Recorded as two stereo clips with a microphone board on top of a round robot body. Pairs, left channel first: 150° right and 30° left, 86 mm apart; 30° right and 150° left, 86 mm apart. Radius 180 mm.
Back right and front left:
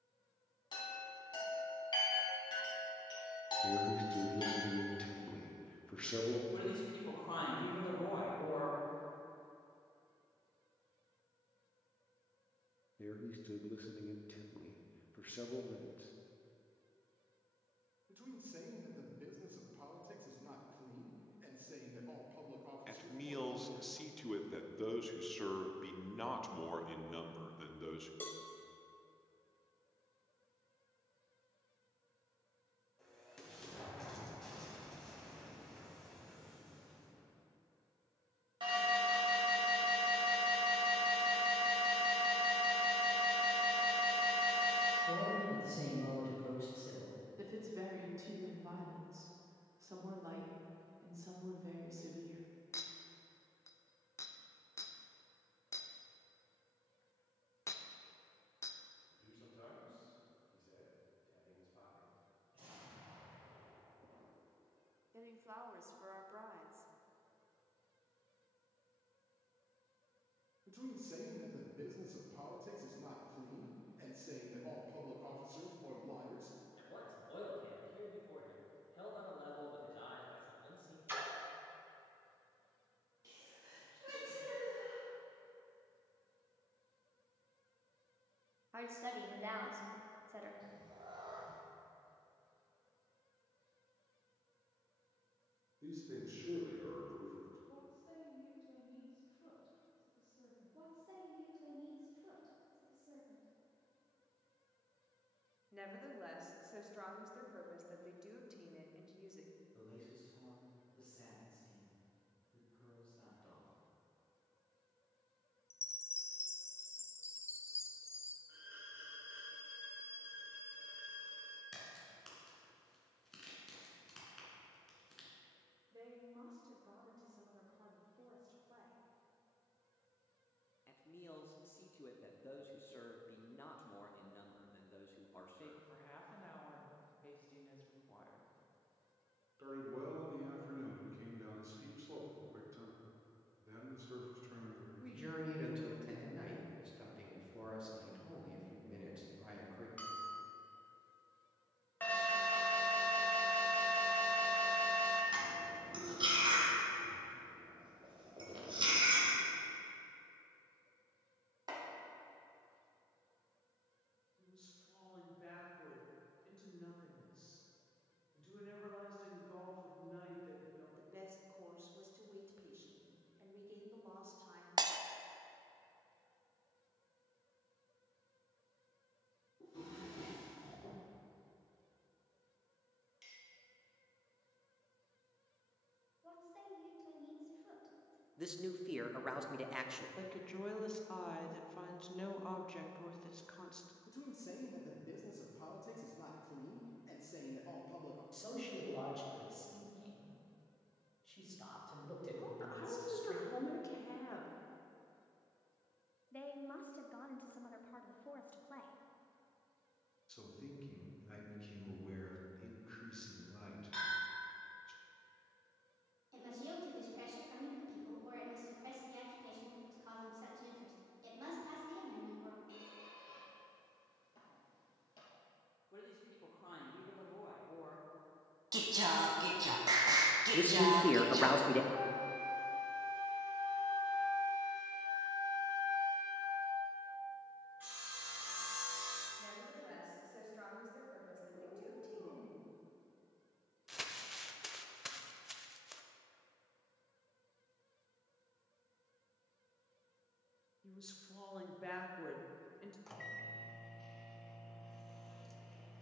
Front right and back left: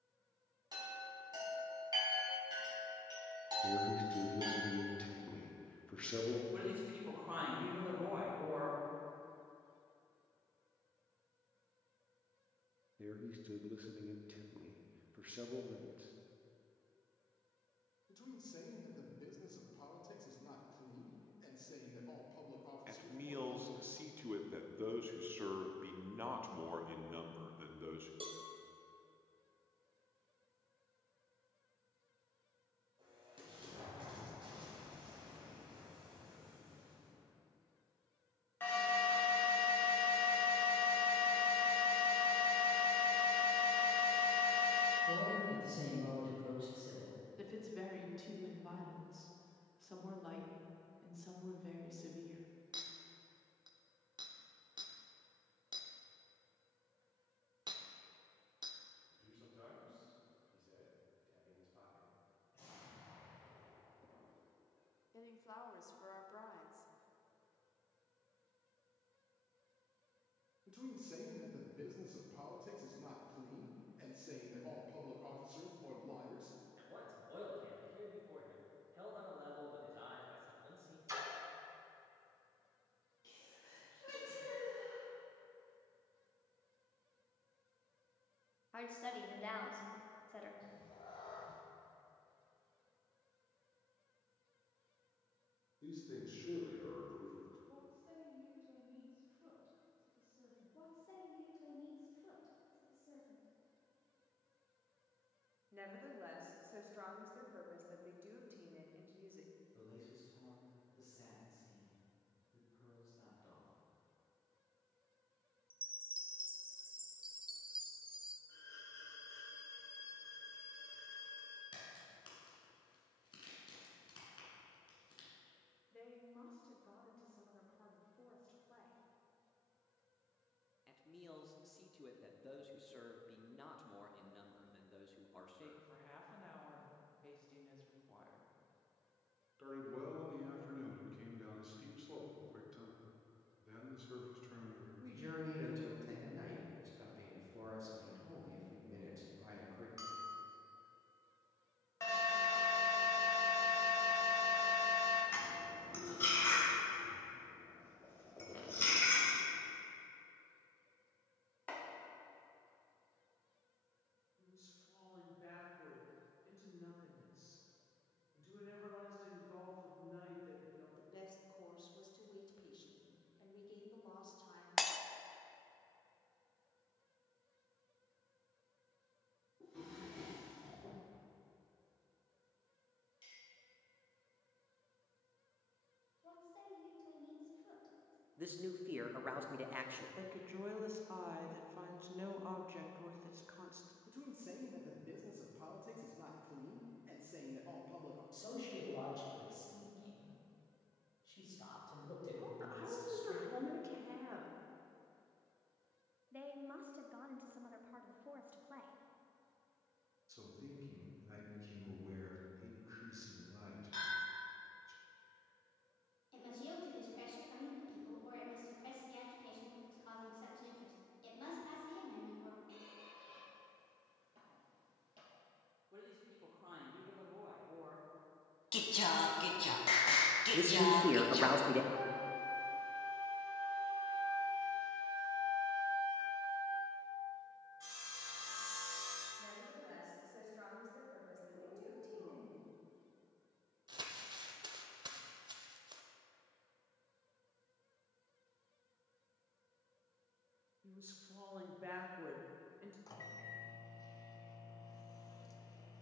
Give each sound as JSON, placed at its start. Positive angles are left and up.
{"t": 0.7, "sound": "a chime", "azimuth_deg": -175, "distance_m": 3.0}
{"t": 3.6, "sound": "a man speaking", "azimuth_deg": -90, "distance_m": 1.1}
{"t": 6.5, "sound": "a woman speaking", "azimuth_deg": -140, "distance_m": 2.0}
{"t": 13.0, "sound": "a man speaking", "azimuth_deg": -170, "distance_m": 0.8}
{"t": 18.1, "sound": "a man speaking", "azimuth_deg": -30, "distance_m": 1.4}
{"t": 22.9, "sound": "a man speaking", "azimuth_deg": 125, "distance_m": 0.9}
{"t": 28.2, "sound": "a cowbell", "azimuth_deg": 140, "distance_m": 0.8}
{"t": 33.0, "sound": "an explosion", "azimuth_deg": 125, "distance_m": 1.9}
{"t": 38.6, "sound": "an alarm", "azimuth_deg": 35, "distance_m": 3.0}
{"t": 45.1, "sound": "a man speaking", "azimuth_deg": 155, "distance_m": 2.5}
{"t": 47.4, "sound": "a woman speaking", "azimuth_deg": 60, "distance_m": 1.5}
{"t": 52.7, "sound": "a clink", "azimuth_deg": 160, "distance_m": 0.8}
{"t": 59.1, "sound": "a man speaking", "azimuth_deg": -125, "distance_m": 3.0}
{"t": 62.5, "sound": "an explosion", "azimuth_deg": 35, "distance_m": 2.5}
{"t": 65.1, "sound": "a woman speaking", "azimuth_deg": -15, "distance_m": 1.0}
{"t": 70.7, "sound": "a man speaking", "azimuth_deg": 75, "distance_m": 1.3}
{"t": 76.8, "sound": "a man speaking", "azimuth_deg": -155, "distance_m": 2.5}
{"t": 81.1, "sound": "a splash", "azimuth_deg": 95, "distance_m": 1.2}
{"t": 83.2, "sound": "a sneeze", "azimuth_deg": -5, "distance_m": 2.0}
{"t": 88.7, "sound": "a woman speaking", "azimuth_deg": 30, "distance_m": 1.5}
{"t": 90.6, "sound": "a cat meowing", "azimuth_deg": -5, "distance_m": 0.9}
{"t": 95.8, "sound": "a man speaking", "azimuth_deg": -10, "distance_m": 2.0}
{"t": 97.7, "sound": "a woman speaking", "azimuth_deg": -145, "distance_m": 3.0}
{"t": 100.7, "sound": "a woman speaking", "azimuth_deg": 5, "distance_m": 1.6}
{"t": 105.7, "sound": "a woman speaking", "azimuth_deg": 105, "distance_m": 1.5}
{"t": 109.7, "sound": "a man speaking", "azimuth_deg": -75, "distance_m": 3.0}
{"t": 115.7, "sound": "a chime", "azimuth_deg": 150, "distance_m": 0.5}
{"t": 118.5, "sound": "a violin", "azimuth_deg": -15, "distance_m": 1.5}
{"t": 121.7, "sound": "a crack", "azimuth_deg": -60, "distance_m": 1.9}
{"t": 125.9, "sound": "a woman speaking", "azimuth_deg": 45, "distance_m": 1.3}
{"t": 130.9, "sound": "a man speaking", "azimuth_deg": -120, "distance_m": 0.9}
{"t": 135.6, "sound": "a woman speaking", "azimuth_deg": -100, "distance_m": 1.2}
{"t": 139.6, "sound": "a man speaking", "azimuth_deg": 70, "distance_m": 2.0}
{"t": 145.0, "sound": "a man speaking", "azimuth_deg": 110, "distance_m": 2.5}
{"t": 150.0, "sound": "a bell", "azimuth_deg": 150, "distance_m": 1.1}
{"t": 152.0, "sound": "an alarm", "azimuth_deg": -80, "distance_m": 1.5}
{"t": 155.3, "sound": "cutlery clinking", "azimuth_deg": 35, "distance_m": 1.7}
{"t": 161.7, "sound": "chopping", "azimuth_deg": 40, "distance_m": 2.0}
{"t": 164.4, "sound": "a woman speaking", "azimuth_deg": -70, "distance_m": 1.9}
{"t": 171.0, "sound": "a woman speaking", "azimuth_deg": -25, "distance_m": 1.4}
{"t": 174.8, "sound": "breaking glass", "azimuth_deg": 60, "distance_m": 0.5}
{"t": 179.6, "sound": "a drawer", "azimuth_deg": -110, "distance_m": 3.0}
{"t": 183.2, "sound": "a clink", "azimuth_deg": -55, "distance_m": 3.0}
{"t": 186.2, "sound": "a woman speaking", "azimuth_deg": -55, "distance_m": 2.5}
{"t": 188.4, "sound": "a man speaking", "azimuth_deg": 105, "distance_m": 0.9}
{"t": 190.2, "sound": "a woman speaking", "azimuth_deg": 140, "distance_m": 1.1}
{"t": 194.1, "sound": "a man speaking", "azimuth_deg": -155, "distance_m": 1.1}
{"t": 198.3, "sound": "a man speaking", "azimuth_deg": -65, "distance_m": 2.5}
{"t": 202.4, "sound": "a woman speaking", "azimuth_deg": -175, "distance_m": 1.4}
{"t": 206.3, "sound": "a woman speaking", "azimuth_deg": 175, "distance_m": 1.0}
{"t": 210.3, "sound": "a man speaking", "azimuth_deg": 130, "distance_m": 1.9}
{"t": 213.9, "sound": "a bell", "azimuth_deg": -70, "distance_m": 2.5}
{"t": 216.3, "sound": "a woman speaking", "azimuth_deg": -15, "distance_m": 3.0}
{"t": 222.7, "sound": "a squeak", "azimuth_deg": 175, "distance_m": 3.0}
{"t": 225.9, "sound": "a woman speaking", "azimuth_deg": 180, "distance_m": 1.2}
{"t": 228.7, "sound": "singing", "azimuth_deg": -15, "distance_m": 0.5}
{"t": 230.5, "sound": "a man speaking", "azimuth_deg": 170, "distance_m": 0.9}
{"t": 231.9, "sound": "a flute", "azimuth_deg": 150, "distance_m": 2.0}
{"t": 237.8, "sound": "sawing", "azimuth_deg": 100, "distance_m": 2.5}
{"t": 239.4, "sound": "a woman speaking", "azimuth_deg": 105, "distance_m": 3.0}
{"t": 241.5, "sound": "a cat meowing", "azimuth_deg": -80, "distance_m": 1.8}
{"t": 243.9, "sound": "crumpling", "azimuth_deg": 115, "distance_m": 0.7}
{"t": 250.8, "sound": "a woman speaking", "azimuth_deg": 135, "distance_m": 1.0}
{"t": 253.1, "sound": "a microwave", "azimuth_deg": -65, "distance_m": 1.0}